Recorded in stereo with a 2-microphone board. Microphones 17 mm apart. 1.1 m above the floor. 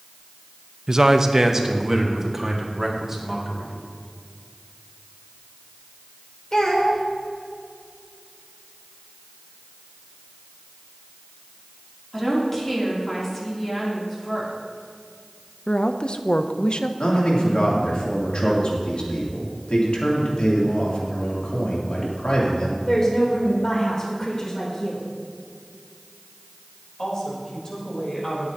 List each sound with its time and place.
0.9 s a man speaking: 30° right (ahead or behind), 0.6 m; by 3.7 s 15° right (ahead or behind), 3 m
6.5 s a child speaking: 35° left (ahead or behind), 2.5 m
12.1 s a woman speaking: 10° left (ahead or behind), 3 m
15.7 s a woman speaking: 60° left (ahead or behind), 0.5 m
17.0 s a man speaking: 75° left (ahead or behind), 3 m
22.9 s a woman speaking: 35° left (ahead or behind), 3.5 m
27.0 s a woman speaking: 30° left (ahead or behind), 3.5 m